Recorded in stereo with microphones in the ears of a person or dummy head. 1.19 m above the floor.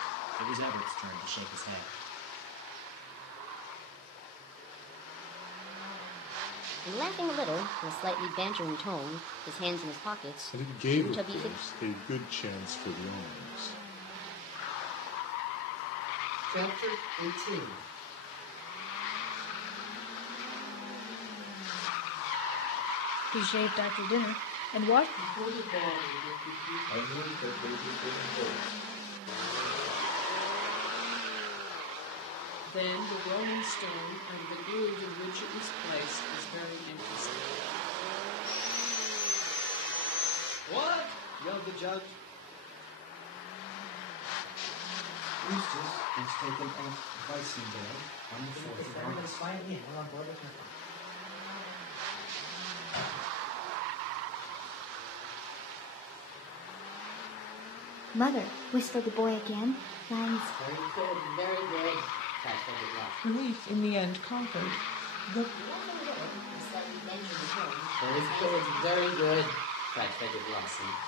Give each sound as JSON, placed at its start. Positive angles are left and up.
{"t": 0.4, "sound": "a man speaking", "side_deg": -75, "distance_m": 1.1}
{"t": 6.8, "sound": "a woman speaking", "side_deg": -5, "distance_m": 0.6}
{"t": 10.5, "sound": "a man speaking", "side_deg": 40, "distance_m": 0.9}
{"t": 16.5, "sound": "a man speaking", "side_deg": -65, "distance_m": 3.5}
{"t": 23.3, "sound": "a woman speaking", "side_deg": 55, "distance_m": 0.5}
{"t": 25.2, "sound": "a woman speaking", "side_deg": 40, "distance_m": 8.0}
{"t": 26.9, "sound": "a man speaking", "side_deg": 40, "distance_m": 6.0}
{"t": 32.7, "sound": "a woman speaking", "side_deg": 60, "distance_m": 1.9}
{"t": 38.5, "sound": "sawing", "side_deg": 25, "distance_m": 5.0}
{"t": 40.7, "sound": "a man speaking", "side_deg": 40, "distance_m": 2.5}
{"t": 45.4, "sound": "a man speaking", "side_deg": 5, "distance_m": 3.0}
{"t": 48.5, "sound": "a man speaking", "side_deg": 45, "distance_m": 3.5}
{"t": 52.9, "sound": "a gunshot", "side_deg": 55, "distance_m": 8.0}
{"t": 58.1, "sound": "a woman speaking", "side_deg": 10, "distance_m": 1.4}
{"t": 60.6, "sound": "a woman speaking", "side_deg": 15, "distance_m": 3.0}
{"t": 63.2, "sound": "a woman speaking", "side_deg": 35, "distance_m": 1.6}
{"t": 65.5, "sound": "a woman speaking", "side_deg": 25, "distance_m": 7.0}
{"t": 68.0, "sound": "a woman speaking", "side_deg": 25, "distance_m": 3.5}